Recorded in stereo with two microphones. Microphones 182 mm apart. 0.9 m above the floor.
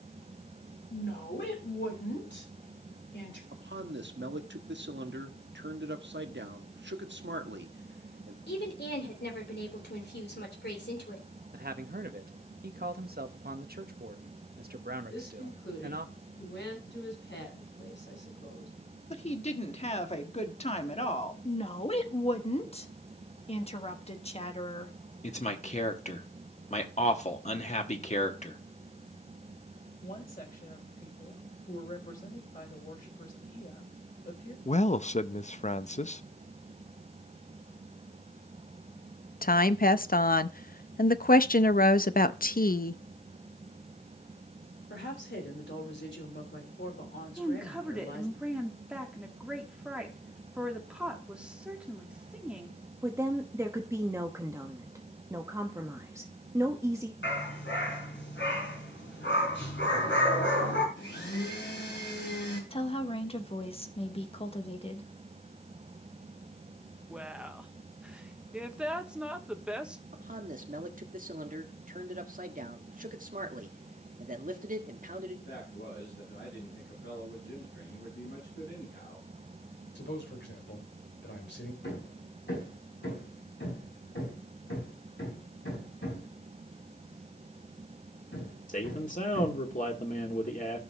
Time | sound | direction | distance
0.9 | a woman speaking | 70° left (ahead or behind) | 3 m
3.5 | a man speaking | 80° right | 1.2 m
8.5 | a woman speaking | 65° left (ahead or behind) | 3 m
11.5 | a man speaking | 55° right (ahead or behind) | 1.1 m
15.1 | a woman speaking | 85° left | 6 m
19.1 | a woman speaking | 35° left (ahead or behind) | 1.3 m
21.4 | a woman speaking | 35° left (ahead or behind) | 1.4 m
25.2 | a man speaking | 40° left (ahead or behind) | 1.4 m
30.0 | a woman speaking | 50° left (ahead or behind) | 2.5 m
34.6 | a man speaking | 40° left (ahead or behind) | 0.5 m
39.4 | a woman speaking | 50° left (ahead or behind) | 0.6 m
44.9 | a woman speaking | 75° left (ahead or behind) | 3.5 m
47.4 | a woman speaking | 5° right (ahead or behind) | 2.5 m
53.0 | a woman speaking | 15° right (ahead or behind) | 1.1 m
57.2 | a dog barking | 85° left | 3.5 m
61.0 | a blender | 70° left (ahead or behind) | 4.5 m
62.7 | a woman speaking | 30° left (ahead or behind) | 1.3 m
67.1 | a woman speaking | 5° right (ahead or behind) | 0.9 m
70.1 | a man speaking | 45° right (ahead or behind) | 1.6 m
75.5 | a man speaking | 85° left | 8.5 m
80.0 | a man speaking | 75° left (ahead or behind) | 4 m
81.8 | hammering | 80° left | 4.5 m
88.7 | a man speaking | 45° left (ahead or behind) | 2 m